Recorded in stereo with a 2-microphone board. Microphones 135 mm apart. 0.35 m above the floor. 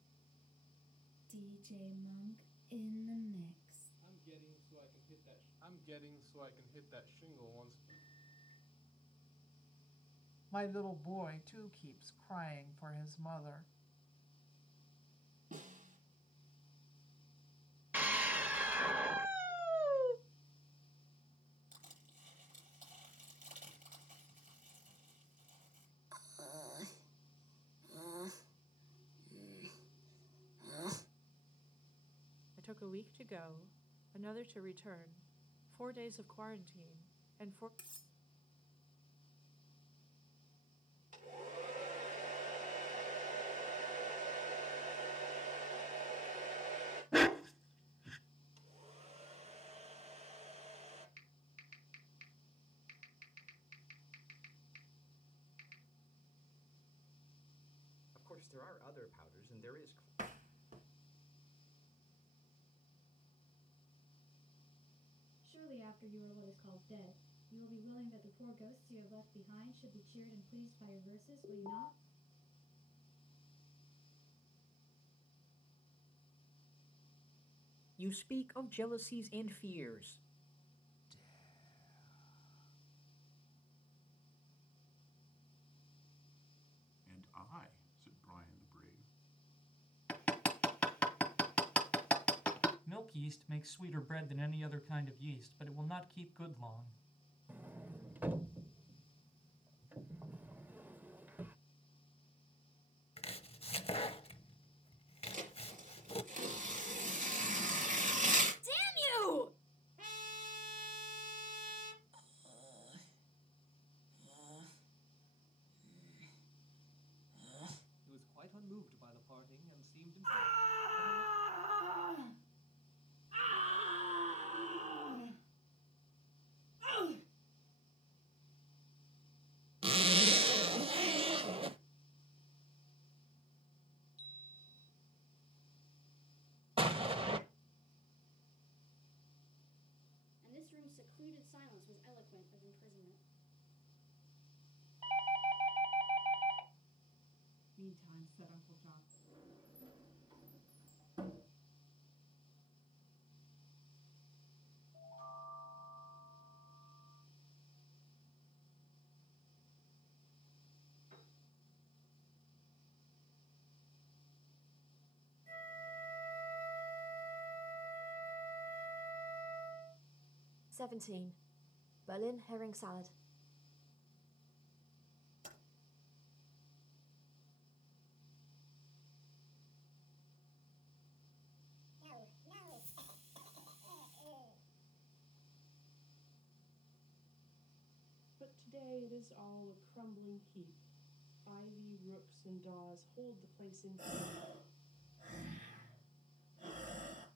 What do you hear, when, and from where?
1.3 s a woman speaking: 75° right (ahead or behind), 6 m; by 3.9 s 70° right (ahead or behind), 4.5 m
4.0 s a man speaking: 80° right, 7.5 m
5.6 s a man speaking: 25° right (ahead or behind), 2 m
7.9 s a microwave: 75° right (ahead or behind), 3 m
10.5 s a woman speaking: 10° left (ahead or behind), 1.7 m
15.5 s a snare drum: 80° right, 7.5 m
17.9 s a scream: 15° right (ahead or behind), 1.0 m
21.7 s crushing: 80° right, 8.5 m
26.1 s breathing: 30° right (ahead or behind), 0.6 m
32.6 s a woman speaking: 15° right (ahead or behind), 0.8 m
37.8 s cutlery clinking: 35° left (ahead or behind), 0.8 m
41.1 s a hair dryer: 75° right (ahead or behind), 6 m
47.1 s a dog barking: centre (ahead or behind), 0.7 m
48.6 s a hair dryer: 50° right (ahead or behind), 1.7 m
51.2 s typing on a keyboard: 70° right (ahead or behind), 4.5 m
58.1 s a man speaking: 15° left (ahead or behind), 1.6 m
60.2 s a door slam: 75° right (ahead or behind), 2 m
65.4 s a woman speaking: 55° right (ahead or behind), 4.5 m
71.4 s an alarm: 45° right (ahead or behind), 2.5 m
78.0 s a man speaking: 15° left (ahead or behind), 0.9 m
81.1 s whispering: 35° left (ahead or behind), 1.6 m
87.1 s a man speaking: centre (ahead or behind), 3 m
90.1 s hammering: 10° left (ahead or behind), 1.8 m
92.9 s a man speaking: 5° left (ahead or behind), 2.5 m
97.5 s a sliding door: 15° right (ahead or behind), 0.6 m
103.2 s chopping: 45° left (ahead or behind), 0.9 m
105.2 s tearing paper: 75° right (ahead or behind), 5.5 m
108.6 s a shout: 20° left (ahead or behind), 1.2 m
110.0 s a trumpet: 85° right, 4 m
112.1 s breathing: 45° right (ahead or behind), 1.6 m
118.1 s a man speaking: 55° right (ahead or behind), 2.5 m
120.2 s a scream: 60° right (ahead or behind), 5 m
129.8 s a zipper: 45° right (ahead or behind), 0.6 m
134.2 s a chime: 55° right (ahead or behind), 4 m
136.8 s an explosion: 45° right (ahead or behind), 1.2 m
140.4 s a woman speaking: 80° right, 5.5 m
145.0 s a doorbell: 45° right (ahead or behind), 2.5 m
147.8 s a woman speaking: 55° right (ahead or behind), 3 m
149.1 s a sliding door: 30° right (ahead or behind), 3 m
154.9 s a chime: 80° right, 7 m
161.1 s a piano: 75° right (ahead or behind), 6 m
165.5 s a flute: 65° right (ahead or behind), 5 m
170.7 s a woman speaking: 20° right (ahead or behind), 1.1 m
175.4 s typing on a keyboard: 85° right, 7 m
182.0 s a cough: 50° right (ahead or behind), 2 m
188.4 s a woman speaking: 85° right, 6.5 m
194.0 s a gasp: 70° right (ahead or behind), 4.5 m